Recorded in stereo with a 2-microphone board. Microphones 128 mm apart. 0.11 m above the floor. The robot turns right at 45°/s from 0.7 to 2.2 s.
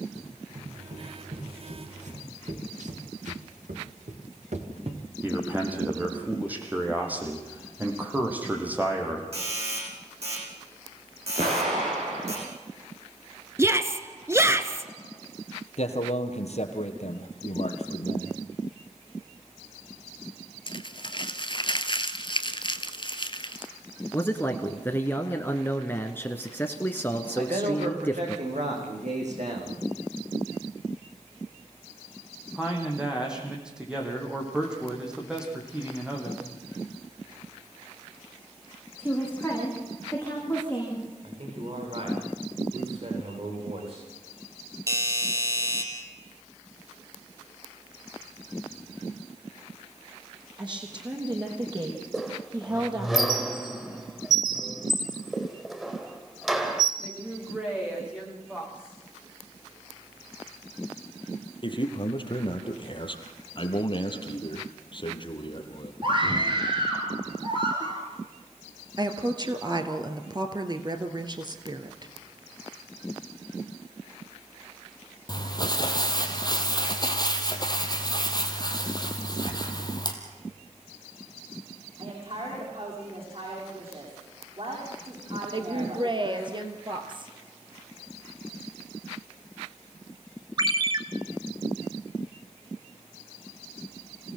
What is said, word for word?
He repented of their foolish curiosity and cursed her desire. Yes! Yes! Death alone can separate them, remarked the man. Was it likely that a young and unknown man should have successfully solved so extremely difficult? I bent over a projecting rock and gazed down. Pine and ash mixed together, or birchwood, is the best for heating an oven. To his credit, the count was game. I think you are right, he said in a low voice. As she turned in at the gate, he held out. They grew grey as young fox. If you promise her not to ask, I won't ask either, said Juliet. I approach your idol in the properly reverential spirit. I am tired of posing as tired wishes. What is I They grew grey as young fox.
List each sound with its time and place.
0.1 s running footsteps: 65° right (ahead or behind), 6.5 m; by 5.0 s 50° right (ahead or behind), 3 m
5.2 s a man speaking: 15° right (ahead or behind), 4.5 m
9.3 s a doorbell: 55° right (ahead or behind), 6.5 m
11.4 s an explosion: 65° right (ahead or behind), 7 m
13.6 s a shout: 20° right (ahead or behind), 1.2 m
15.8 s a man speaking: 60° left (ahead or behind), 2.5 m
20.7 s crumpling: 40° left (ahead or behind), 0.9 m
24.1 s a man speaking: 15° left (ahead or behind), 1.2 m
27.4 s a man speaking: 70° right (ahead or behind), 5.5 m
32.5 s a man speaking: 5° right (ahead or behind), 4.5 m
39.0 s a woman speaking: 10° left (ahead or behind), 7 m
41.2 s a man speaking: 55° right (ahead or behind), 8.5 m
44.9 s a doorbell: 25° right (ahead or behind), 4 m
50.6 s a woman speaking: 35° right (ahead or behind), 3 m
52.1 s a squeak: 5° right (ahead or behind), 2.5 m
57.0 s a woman speaking: 10° right (ahead or behind), 8 m
61.6 s a man speaking: 40° left (ahead or behind), 2.5 m
66.0 s a scream: 40° right (ahead or behind), 1.9 m
69.0 s a woman speaking: 35° right (ahead or behind), 1.9 m
75.3 s crumpling: 35° left (ahead or behind), 2 m
82.0 s a woman speaking: 50° right (ahead or behind), 6 m
85.5 s a woman speaking: 40° right (ahead or behind), 2 m
90.6 s a ringtone: 40° right (ahead or behind), 0.9 m